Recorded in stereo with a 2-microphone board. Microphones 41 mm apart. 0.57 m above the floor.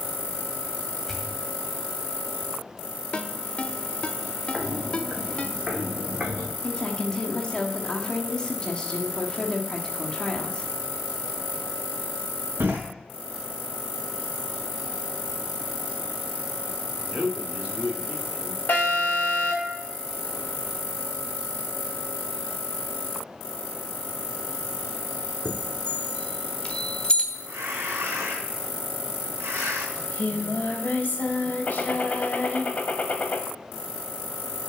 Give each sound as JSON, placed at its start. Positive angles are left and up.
{"t": 1.1, "sound": "a pop", "side_deg": 10, "distance_m": 2.0}
{"t": 3.1, "sound": "a ringtone", "side_deg": 30, "distance_m": 0.6}
{"t": 4.5, "sound": "footsteps", "side_deg": -5, "distance_m": 1.5}
{"t": 6.6, "sound": "a woman speaking", "side_deg": 25, "distance_m": 1.2}
{"t": 12.6, "sound": "a door slam", "side_deg": -55, "distance_m": 3.5}
{"t": 17.1, "sound": "a man speaking", "side_deg": -35, "distance_m": 1.8}
{"t": 18.7, "sound": "an alarm", "side_deg": 50, "distance_m": 3.0}
{"t": 25.4, "sound": "a chime", "side_deg": 30, "distance_m": 1.0}
{"t": 27.3, "sound": "tearing paper", "side_deg": -75, "distance_m": 3.5}
{"t": 29.9, "sound": "singing", "side_deg": 45, "distance_m": 2.5}
{"t": 31.7, "sound": "a gunshot", "side_deg": 35, "distance_m": 0.9}